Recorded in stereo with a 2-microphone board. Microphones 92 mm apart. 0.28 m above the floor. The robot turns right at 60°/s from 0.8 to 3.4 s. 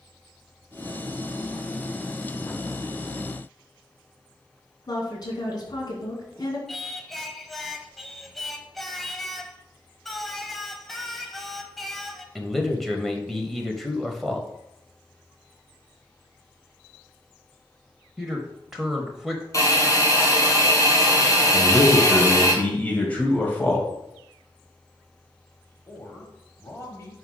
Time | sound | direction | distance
4.9 | a woman speaking | 45° left (ahead or behind) | 2.5 m
6.7 | singing | centre (ahead or behind) | 0.7 m
12.3 | a man speaking | centre (ahead or behind) | 1.0 m
18.2 | a man speaking | 5° right (ahead or behind) | 0.9 m
19.5 | a hiss | 35° left (ahead or behind) | 2 m
21.5 | a man speaking | 15° left (ahead or behind) | 1.8 m
25.9 | a man speaking | 30° left (ahead or behind) | 1.6 m